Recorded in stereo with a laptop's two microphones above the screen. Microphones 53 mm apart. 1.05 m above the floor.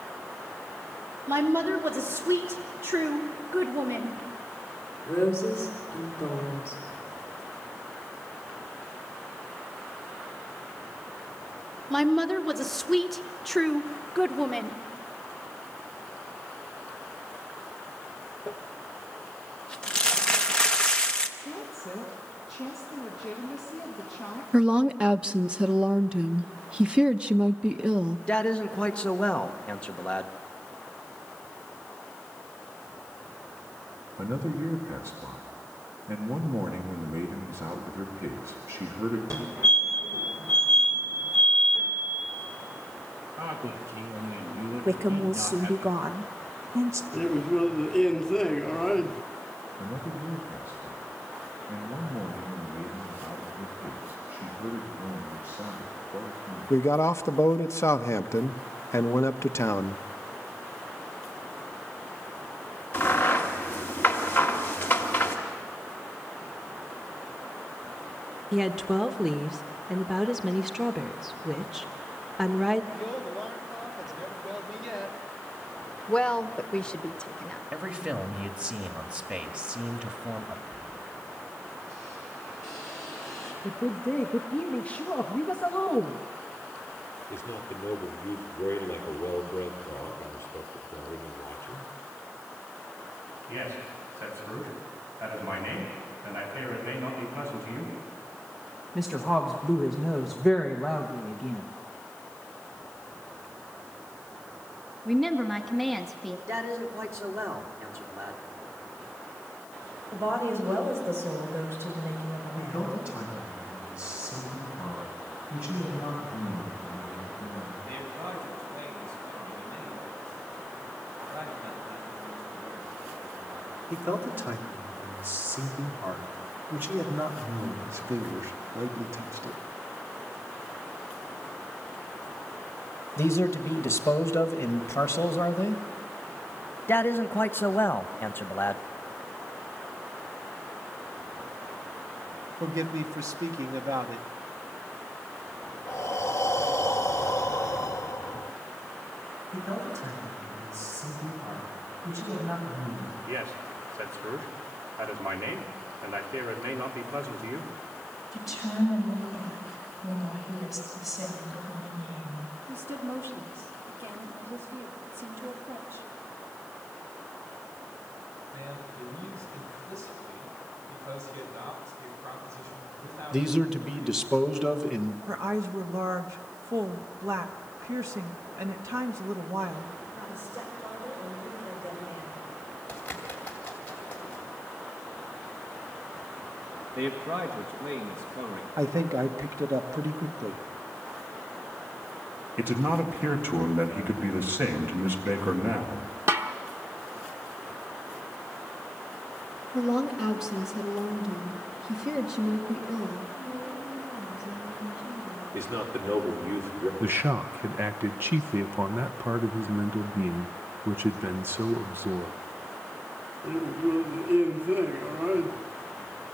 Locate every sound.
1.3 s a woman speaking: 55° right (ahead or behind), 2.5 m
5.1 s a woman speaking: 30° left (ahead or behind), 3 m
11.9 s a woman speaking: 5° left (ahead or behind), 0.9 m
18.5 s crumpling: 15° left (ahead or behind), 0.8 m
21.4 s a woman speaking: centre (ahead or behind), 2 m
24.5 s a woman speaking: 15° right (ahead or behind), 0.7 m
28.3 s a man speaking: 20° left (ahead or behind), 0.9 m
34.2 s a man speaking: 65° right (ahead or behind), 1.8 m
39.3 s a fire alarm: 75° right (ahead or behind), 6 m
43.4 s a man speaking: 70° right (ahead or behind), 2 m
44.9 s a woman speaking: 60° right (ahead or behind), 1.1 m
47.1 s a man speaking: 15° left (ahead or behind), 0.5 m
49.8 s a man speaking: 45° right (ahead or behind), 1.9 m
56.7 s a man speaking: 55° left (ahead or behind), 0.6 m
62.9 s a crack: 35° left (ahead or behind), 1.9 m
68.5 s a woman speaking: 5° right (ahead or behind), 1.0 m
72.9 s a woman speaking: 5° right (ahead or behind), 2.5 m
76.1 s a woman speaking: 20° left (ahead or behind), 0.8 m
77.7 s a man speaking: 25° right (ahead or behind), 1.8 m
80.7 s a squeak: 10° left (ahead or behind), 5.5 m
83.6 s a woman speaking: 25° left (ahead or behind), 1.0 m
87.3 s a man speaking: 55° left (ahead or behind), 3 m
93.5 s a man speaking: 60° right (ahead or behind), 8 m
99.0 s a woman speaking: 5° right (ahead or behind), 1.0 m
105.0 s a woman speaking: 5° right (ahead or behind), 1.5 m
106.5 s a man speaking: 55° right (ahead or behind), 2.5 m
110.1 s a woman speaking: 55° right (ahead or behind), 5.5 m
112.6 s a man speaking: 25° right (ahead or behind), 6.5 m
117.8 s a man speaking: 85° right, 7 m
123.9 s a man speaking: 40° right (ahead or behind), 2 m
127.8 s a man speaking: 60° right (ahead or behind), 1.7 m
133.2 s a man speaking: 55° left (ahead or behind), 1.4 m
136.9 s a man speaking: 45° left (ahead or behind), 0.9 m
142.6 s a man speaking: 85° right, 1.3 m
145.9 s breathing: 65° left (ahead or behind), 1.0 m
149.5 s a man speaking: 65° right (ahead or behind), 8 m
153.3 s a man speaking: 80° right, 2.5 m
158.3 s a woman speaking: 5° right (ahead or behind), 7 m
162.7 s a woman speaking: 50° right (ahead or behind), 2 m
168.5 s a man speaking: 80° right, 6 m
173.3 s a man speaking: 10° right (ahead or behind), 1.1 m
175.3 s a woman speaking: 65° right (ahead or behind), 1.5 m
180.1 s a woman speaking: 50° right (ahead or behind), 4 m
182.9 s a bird: 25° left (ahead or behind), 3 m
186.9 s a man speaking: 65° right (ahead or behind), 1.8 m
188.8 s a man speaking: 70° right (ahead or behind), 1.2 m
192.6 s a man speaking: 45° right (ahead or behind), 1.9 m
196.3 s a snare drum: 55° right (ahead or behind), 1.0 m
199.7 s a woman speaking: 15° right (ahead or behind), 1.9 m
203.3 s a woman speaking: 20° right (ahead or behind), 7 m
205.5 s a man speaking: 65° right (ahead or behind), 2.5 m
207.0 s a man speaking: 45° right (ahead or behind), 0.7 m
213.4 s a man speaking: 35° right (ahead or behind), 0.7 m